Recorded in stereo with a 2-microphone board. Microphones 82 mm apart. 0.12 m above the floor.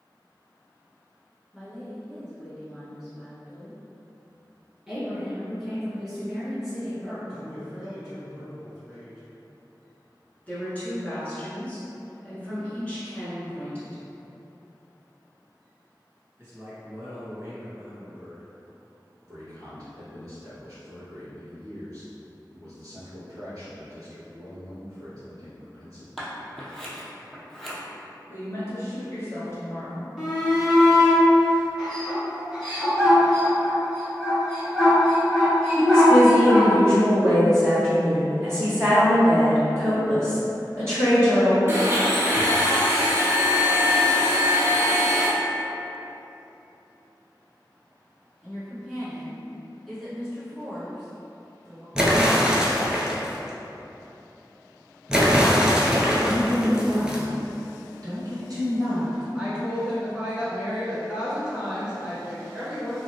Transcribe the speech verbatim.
Abraham came from the Sumerian city of Ur. To a fairly convertible trade. There were two bastions, and from each cannon pointed. It's like mud on the wing of a hummingbird. Freak hunt had been established for a great many years. It was the central attraction of a district well known for its hunting propensity. Well, you meant to shoot yourself tomorrow. He was busy in the usual way this afternoon as he sat on the bed, coatless, a tray journal. And your companion, is it Mister Forbes? Don't get too numb. I told him if I got married a thousand times, I'd pick every woman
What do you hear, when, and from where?
1.5 s a woman speaking: 5° right (ahead or behind), 1.5 m
4.9 s a woman speaking: 5° right (ahead or behind), 2.0 m
7.3 s a man speaking: centre (ahead or behind), 1.1 m
10.5 s a woman speaking: 20° left (ahead or behind), 1.1 m
16.4 s a man speaking: 30° right (ahead or behind), 1.4 m
19.2 s a man speaking: 50° right (ahead or behind), 1.9 m
26.2 s scissors: 5° left (ahead or behind), 0.8 m
28.3 s a woman speaking: 35° left (ahead or behind), 1.5 m
30.2 s a shout: 10° right (ahead or behind), 1.9 m
35.8 s a woman speaking: 35° right (ahead or behind), 1.6 m
41.7 s a blender: 30° right (ahead or behind), 0.9 m
48.4 s a woman speaking: centre (ahead or behind), 1.6 m
52.0 s an explosion: 10° right (ahead or behind), 0.5 m
56.2 s a woman speaking: 55° right (ahead or behind), 1.8 m
59.3 s a woman speaking: 10° right (ahead or behind), 1.2 m